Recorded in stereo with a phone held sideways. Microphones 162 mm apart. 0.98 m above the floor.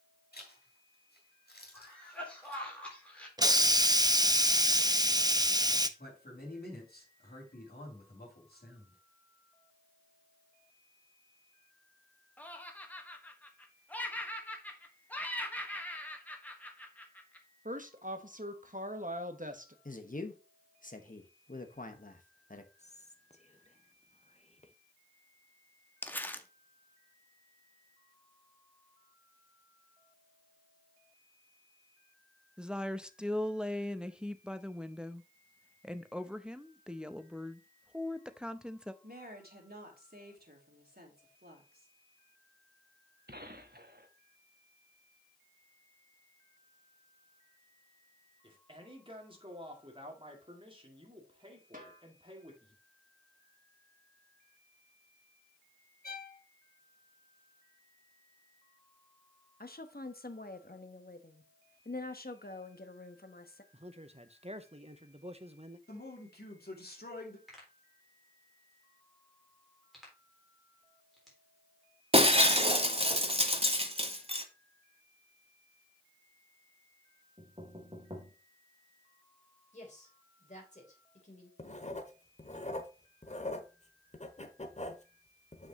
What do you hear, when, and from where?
0.3 s a zipper: 85° left, 3 m
1.7 s a cough: 5° left (ahead or behind), 3.5 m
3.4 s a hiss: 25° right (ahead or behind), 0.5 m
6.0 s a man speaking: 75° left (ahead or behind), 3.5 m
12.4 s laughter: 10° left (ahead or behind), 1.3 m
17.6 s a woman speaking: 55° right (ahead or behind), 1.2 m
19.9 s a man speaking: 55° left (ahead or behind), 1.2 m
22.8 s whispering: 45° left (ahead or behind), 1.1 m
26.0 s crumpling: 10° left (ahead or behind), 0.7 m
32.6 s a woman speaking: 5° right (ahead or behind), 0.6 m
39.0 s a woman speaking: 75° right (ahead or behind), 3 m
43.3 s a gunshot: 75° right (ahead or behind), 1.1 m
48.4 s a man speaking: 30° right (ahead or behind), 2 m
51.7 s a snare drum: 60° right (ahead or behind), 1.7 m
56.0 s a violin: 70° left (ahead or behind), 1.4 m
59.6 s a woman speaking: 70° left (ahead or behind), 1.0 m
63.7 s a man speaking: 40° right (ahead or behind), 0.8 m
65.9 s a man speaking: 75° left (ahead or behind), 2.5 m
67.5 s a pop: centre (ahead or behind), 4 m
72.1 s breaking glass: 40° right (ahead or behind), 1.0 m
77.4 s knocking: 35° right (ahead or behind), 3 m
79.7 s a woman speaking: 50° left (ahead or behind), 3.5 m
81.6 s writing: 45° left (ahead or behind), 1.0 m